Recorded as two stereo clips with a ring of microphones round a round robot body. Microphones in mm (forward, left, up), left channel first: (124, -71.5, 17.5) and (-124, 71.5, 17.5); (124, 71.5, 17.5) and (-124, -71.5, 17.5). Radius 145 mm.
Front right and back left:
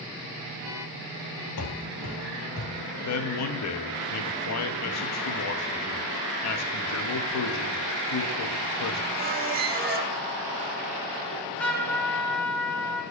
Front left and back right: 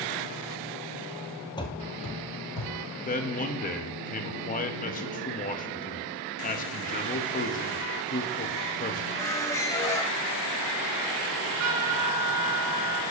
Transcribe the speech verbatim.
Then one day came a quiet message from Washington asking General Pershing proof of presence.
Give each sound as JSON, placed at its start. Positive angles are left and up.
{"t": 1.6, "sound": "running footsteps", "azimuth_deg": -40, "distance_m": 1.1}
{"t": 3.0, "sound": "a man speaking", "azimuth_deg": -25, "distance_m": 1.1}
{"t": 9.2, "sound": "a squeak", "azimuth_deg": 105, "distance_m": 0.8}
{"t": 11.3, "sound": "a trumpet", "azimuth_deg": -115, "distance_m": 2.0}